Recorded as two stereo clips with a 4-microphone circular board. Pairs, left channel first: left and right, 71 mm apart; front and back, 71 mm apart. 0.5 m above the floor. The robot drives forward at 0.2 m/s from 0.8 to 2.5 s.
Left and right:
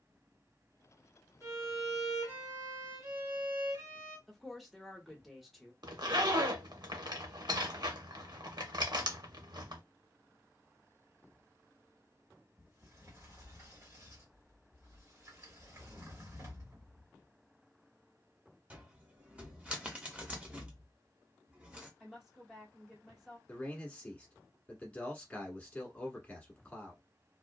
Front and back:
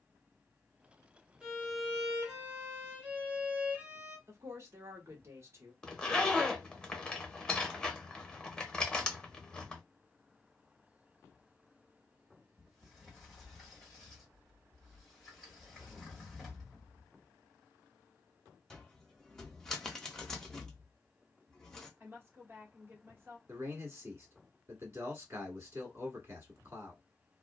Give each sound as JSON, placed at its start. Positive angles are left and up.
{"t": 1.4, "sound": "a violin", "azimuth_deg": -95, "distance_m": 0.9}
{"t": 4.3, "sound": "a woman speaking", "azimuth_deg": 180, "distance_m": 0.9}
{"t": 5.8, "sound": "a zipper", "azimuth_deg": -75, "distance_m": 0.6}
{"t": 12.6, "sound": "a sliding door", "azimuth_deg": -85, "distance_m": 1.6}
{"t": 18.7, "sound": "a cupboard door", "azimuth_deg": -65, "distance_m": 0.8}
{"t": 22.0, "sound": "a woman speaking", "azimuth_deg": -175, "distance_m": 1.3}
{"t": 23.5, "sound": "a man speaking", "azimuth_deg": 155, "distance_m": 1.2}